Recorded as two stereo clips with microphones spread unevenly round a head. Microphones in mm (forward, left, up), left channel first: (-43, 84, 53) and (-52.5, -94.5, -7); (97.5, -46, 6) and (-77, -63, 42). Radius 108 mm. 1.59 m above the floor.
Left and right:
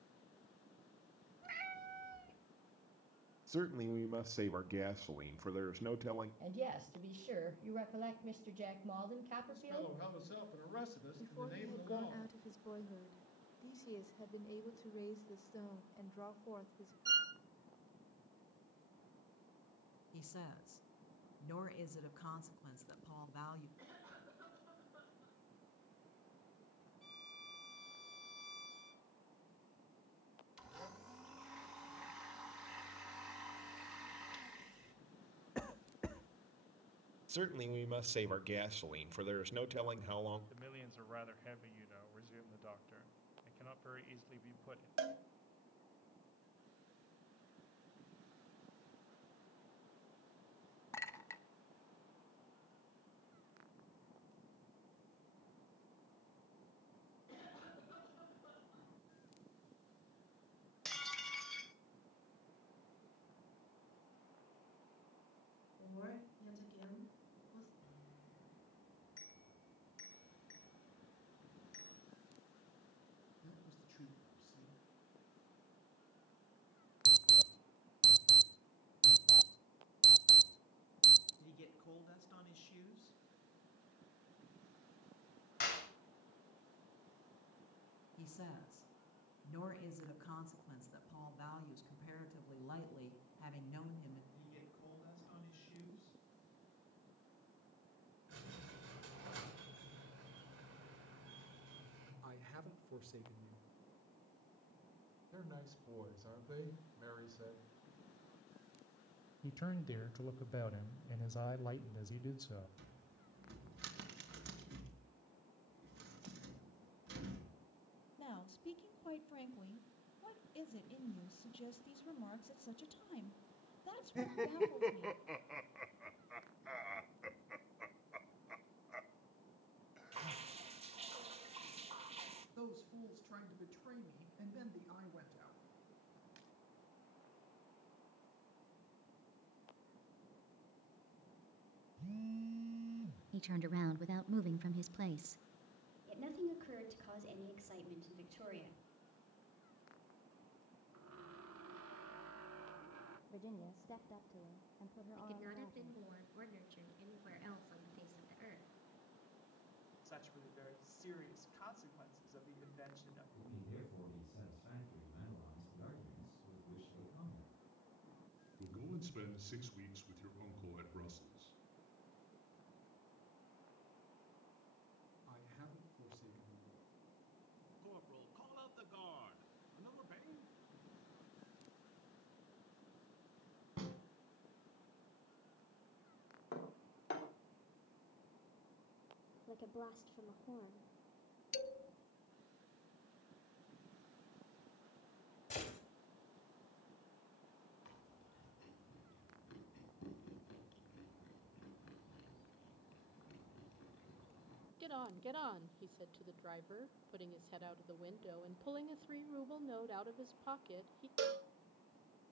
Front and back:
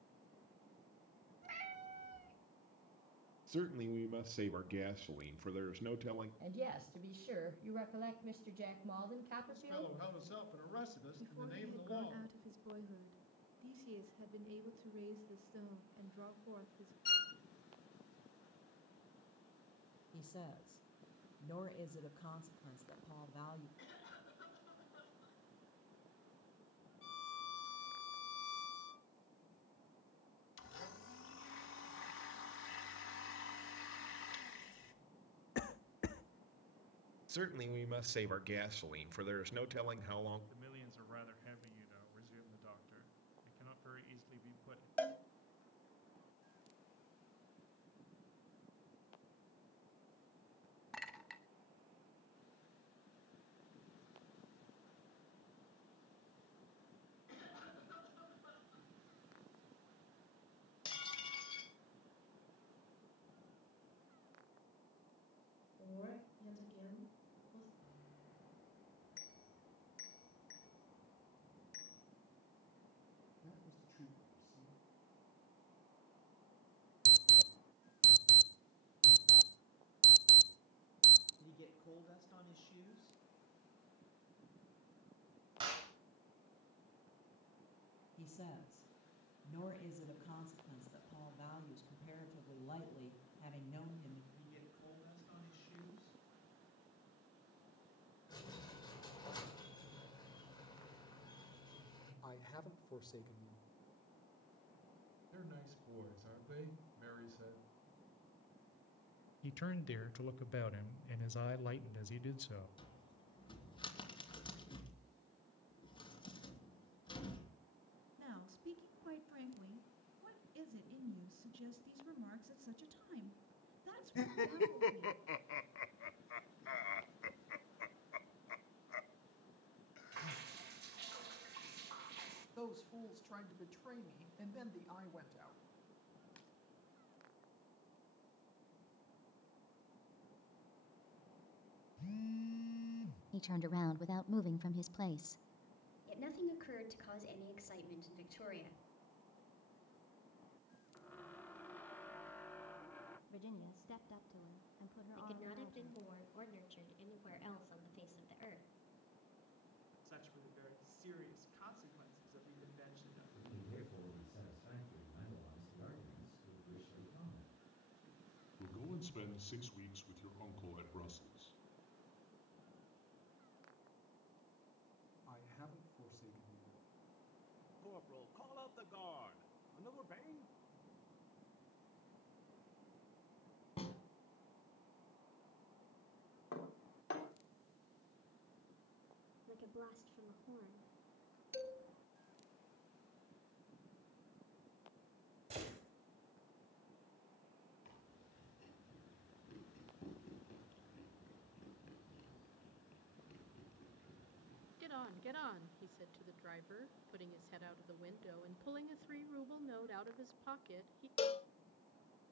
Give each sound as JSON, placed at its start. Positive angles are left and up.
{"t": 1.4, "sound": "a cat meowing", "azimuth_deg": -140, "distance_m": 2.5}
{"t": 3.5, "sound": "a man speaking", "azimuth_deg": 180, "distance_m": 0.7}
{"t": 6.4, "sound": "a woman speaking", "azimuth_deg": -140, "distance_m": 1.7}
{"t": 9.5, "sound": "a man speaking", "azimuth_deg": 45, "distance_m": 2.5}
{"t": 11.2, "sound": "a woman speaking", "azimuth_deg": 155, "distance_m": 1.7}
{"t": 17.1, "sound": "a violin", "azimuth_deg": 0, "distance_m": 1.0}
{"t": 20.1, "sound": "a woman speaking", "azimuth_deg": 70, "distance_m": 0.8}
{"t": 23.8, "sound": "a cough", "azimuth_deg": -10, "distance_m": 6.0}
{"t": 27.0, "sound": "a violin", "azimuth_deg": 0, "distance_m": 1.3}
{"t": 30.6, "sound": "a blender", "azimuth_deg": 0, "distance_m": 1.7}
{"t": 35.5, "sound": "a cough", "azimuth_deg": -5, "distance_m": 0.6}
{"t": 37.3, "sound": "a man speaking", "azimuth_deg": -150, "distance_m": 1.1}
{"t": 40.5, "sound": "a man speaking", "azimuth_deg": 180, "distance_m": 1.9}
{"t": 45.0, "sound": "a cowbell", "azimuth_deg": -85, "distance_m": 2.0}
{"t": 50.9, "sound": "a clink", "azimuth_deg": 110, "distance_m": 0.9}
{"t": 57.3, "sound": "a cough", "azimuth_deg": 20, "distance_m": 6.0}
{"t": 60.9, "sound": "dishes clattering", "azimuth_deg": 60, "distance_m": 0.8}
{"t": 65.8, "sound": "a woman speaking", "azimuth_deg": 70, "distance_m": 6.5}
{"t": 67.8, "sound": "a bicycle bell", "azimuth_deg": 55, "distance_m": 4.5}
{"t": 73.4, "sound": "a man speaking", "azimuth_deg": 85, "distance_m": 3.0}
{"t": 77.0, "sound": "an alarm", "azimuth_deg": -135, "distance_m": 0.6}
{"t": 81.4, "sound": "a man speaking", "azimuth_deg": 80, "distance_m": 3.5}
{"t": 85.6, "sound": "a clap", "azimuth_deg": 115, "distance_m": 8.5}
{"t": 88.2, "sound": "a woman speaking", "azimuth_deg": 70, "distance_m": 2.0}
{"t": 94.3, "sound": "a man speaking", "azimuth_deg": 50, "distance_m": 7.5}
{"t": 98.3, "sound": "a squeak", "azimuth_deg": -65, "distance_m": 5.0}
{"t": 102.2, "sound": "a man speaking", "azimuth_deg": -65, "distance_m": 1.7}
{"t": 105.3, "sound": "a man speaking", "azimuth_deg": -165, "distance_m": 5.5}
{"t": 109.4, "sound": "a man speaking", "azimuth_deg": 10, "distance_m": 1.0}
{"t": 112.8, "sound": "a cupboard door", "azimuth_deg": -55, "distance_m": 3.5}
{"t": 118.2, "sound": "a woman speaking", "azimuth_deg": 150, "distance_m": 1.7}
{"t": 124.2, "sound": "laughter", "azimuth_deg": 0, "distance_m": 0.9}
{"t": 130.1, "sound": "dripping", "azimuth_deg": -155, "distance_m": 1.9}
{"t": 132.6, "sound": "a woman speaking", "azimuth_deg": -85, "distance_m": 1.8}
{"t": 136.4, "sound": "a ringtone", "azimuth_deg": -80, "distance_m": 5.5}
{"t": 142.0, "sound": "a phone buzzing", "azimuth_deg": -25, "distance_m": 0.6}
{"t": 143.3, "sound": "a woman speaking", "azimuth_deg": -65, "distance_m": 0.6}
{"t": 146.1, "sound": "a woman speaking", "azimuth_deg": -30, "distance_m": 3.0}
{"t": 150.9, "sound": "a squeak", "azimuth_deg": -80, "distance_m": 1.0}
{"t": 153.3, "sound": "a woman speaking", "azimuth_deg": 30, "distance_m": 0.7}
{"t": 155.2, "sound": "a woman speaking", "azimuth_deg": -50, "distance_m": 3.0}
{"t": 160.1, "sound": "a woman speaking", "azimuth_deg": 155, "distance_m": 3.5}
{"t": 163.3, "sound": "a man speaking", "azimuth_deg": 55, "distance_m": 10.0}
{"t": 168.6, "sound": "a man speaking", "azimuth_deg": -50, "distance_m": 4.0}
{"t": 175.3, "sound": "a man speaking", "azimuth_deg": -70, "distance_m": 3.0}
{"t": 177.8, "sound": "a man speaking", "azimuth_deg": -75, "distance_m": 1.0}
{"t": 183.8, "sound": "a snare drum", "azimuth_deg": -55, "distance_m": 3.5}
{"t": 186.5, "sound": "dishes clattering", "azimuth_deg": 50, "distance_m": 3.0}
{"t": 189.5, "sound": "a woman speaking", "azimuth_deg": 150, "distance_m": 0.8}
{"t": 191.5, "sound": "a man speaking", "azimuth_deg": 115, "distance_m": 0.7}
{"t": 195.5, "sound": "a gunshot", "azimuth_deg": 125, "distance_m": 4.0}
{"t": 197.8, "sound": "chewing", "azimuth_deg": 65, "distance_m": 7.0}
{"t": 204.8, "sound": "a woman speaking", "azimuth_deg": -155, "distance_m": 0.8}
{"t": 211.2, "sound": "a cowbell", "azimuth_deg": -50, "distance_m": 0.5}